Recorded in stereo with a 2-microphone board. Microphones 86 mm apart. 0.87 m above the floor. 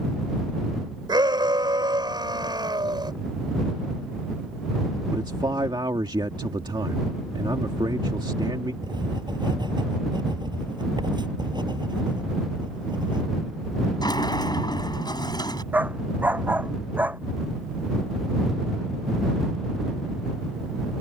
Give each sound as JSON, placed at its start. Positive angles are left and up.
{"t": 1.1, "sound": "a shout", "side_deg": -60}
{"t": 5.1, "sound": "a man speaking", "side_deg": -60}
{"t": 8.8, "sound": "writing", "side_deg": -60}
{"t": 14.0, "sound": "a sliding door", "side_deg": 55}
{"t": 15.7, "sound": "a dog barking", "side_deg": -20}